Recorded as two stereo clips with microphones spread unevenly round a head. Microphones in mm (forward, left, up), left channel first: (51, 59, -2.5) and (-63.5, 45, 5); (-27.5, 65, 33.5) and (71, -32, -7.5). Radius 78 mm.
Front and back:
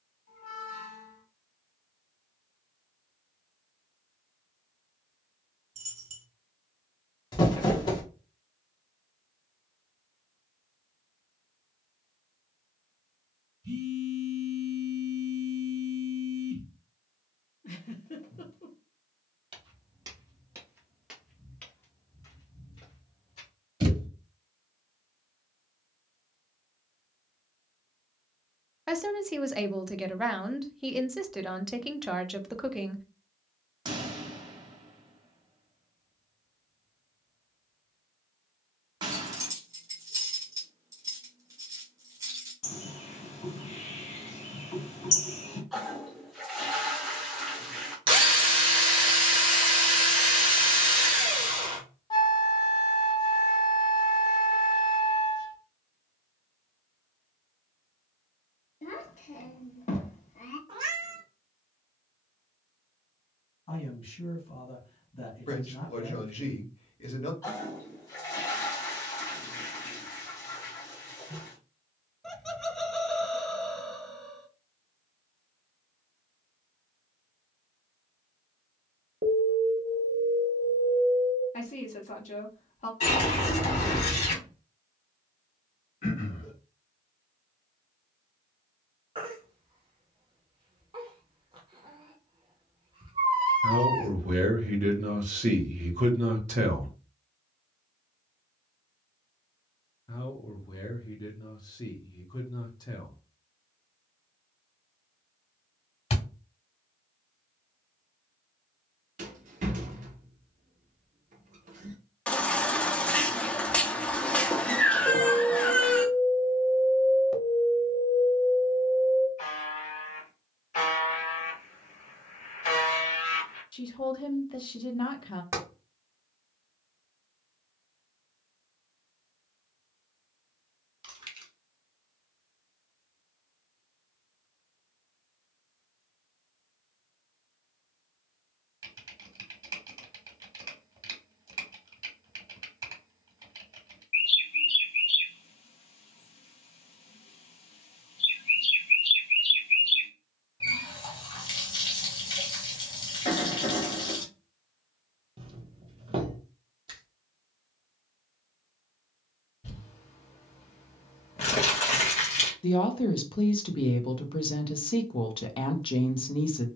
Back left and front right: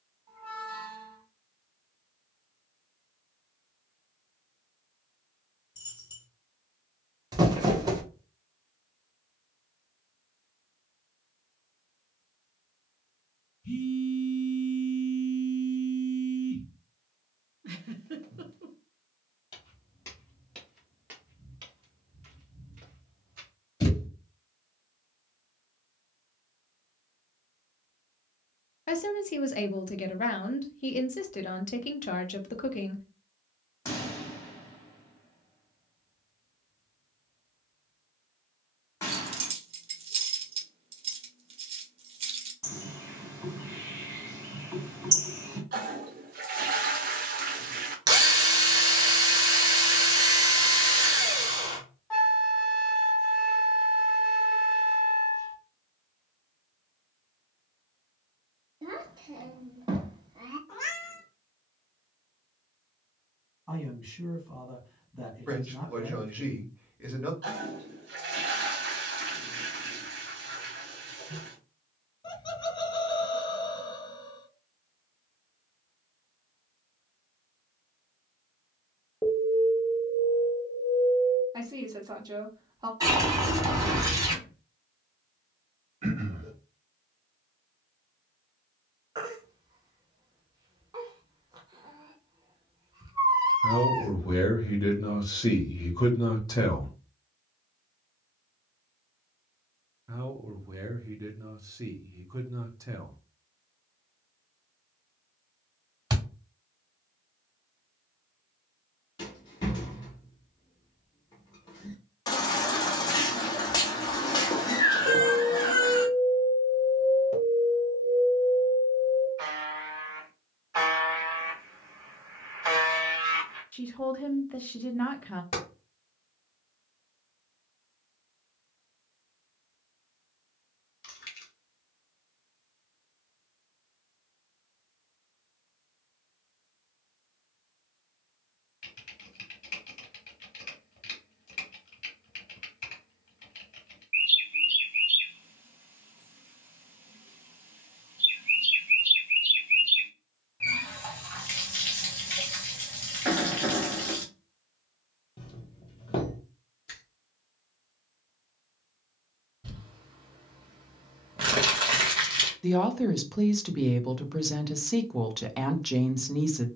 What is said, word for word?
As soon as he was able to get around, he insisted on taking charge of the cooking. I see, said Sancho. I'll How or where he did not see, he could not tell. How or where he did not see, he could not tell. She told him that she did not come. The author is pleased to be able to present a sequel to Aunt Jane's Nieces.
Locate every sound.
0.3 s a squeak: 10° left, 1.2 m
5.8 s a dropped coin: 170° right, 0.9 m
7.3 s crumpling: 25° right, 0.8 m
13.6 s a phone buzzing: 130° left, 1.1 m
17.6 s a giggle: 40° right, 0.6 m
19.5 s footsteps: 165° left, 1.4 m; by 23.5 s 25° right, 1.6 m
23.8 s a thud: 165° left, 1.1 m
28.9 s a woman speaking: 100° left, 0.6 m
33.9 s a pop: 175° left, 1.1 m
39.1 s keys jangling: 100° right, 0.5 m
42.6 s a bird: 30° left, 1.7 m
45.7 s a toilet flushing: 85° right, 0.5 m
48.1 s a drill: 115° right, 0.6 m
52.1 s a flute: 45° left, 1.5 m
58.8 s a child speaking: 20° left, 0.9 m
60.7 s a cat meowing: 170° left, 1.0 m
63.7 s a man speaking: 30° left, 1.7 m
65.5 s a man speaking: 35° left, 1.3 m
67.4 s a toilet flushing: 60° right, 0.9 m
72.2 s laughter: 80° left, 0.7 m
79.2 s an alarm: 160° right, 0.7 m
81.5 s a woman speaking: 10° left, 1.1 m
83.0 s a whoosh: 15° left, 1.5 m
86.0 s throat clearing: straight ahead, 1.2 m
89.2 s a baby crying: 115° right, 0.5 m
93.6 s a man speaking: 150° right, 0.9 m
100.1 s a man speaking: 20° right, 0.7 m
106.1 s a thud: 25° left, 1.6 m
109.2 s a rattle: 165° right, 0.9 m
112.3 s a baby crying: 90° left, 0.6 m
115.1 s an alarm: 95° left, 1.0 m
119.4 s a buzzer: 20° left, 1.4 m
120.7 s a buzzer: 20° left, 1.4 m
123.7 s a woman speaking: 50° left, 0.7 m
125.5 s tapping: 130° left, 1.3 m
131.0 s chewing: 140° left, 1.1 m
138.8 s typing on a keyboard: 135° left, 1.5 m
144.1 s a bird: 20° left, 0.7 m
150.6 s a running tap: 55° left, 1.1 m
153.2 s a cough: 25° left, 1.4 m
155.4 s a doorbell: 160° right, 0.6 m
156.9 s a finger snap: 140° left, 1.1 m
159.6 s crumpling: 10° right, 0.9 m
162.6 s a woman speaking: 35° left, 0.6 m